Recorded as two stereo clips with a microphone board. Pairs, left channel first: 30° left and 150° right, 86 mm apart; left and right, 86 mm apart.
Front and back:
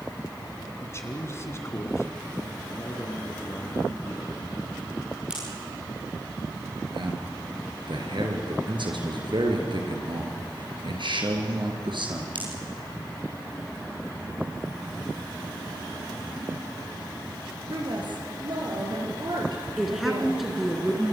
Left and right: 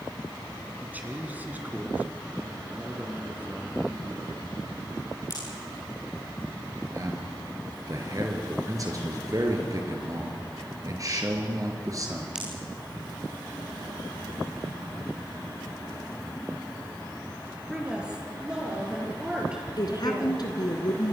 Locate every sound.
0.8 s a man speaking: 20° right, 3 m
5.3 s a pop: 135° left, 9.5 m
6.9 s a man speaking: 135° right, 4.5 m
12.3 s a pop: 170° right, 6 m
17.7 s a woman speaking: 170° right, 6 m
19.8 s a woman speaking: 125° left, 3 m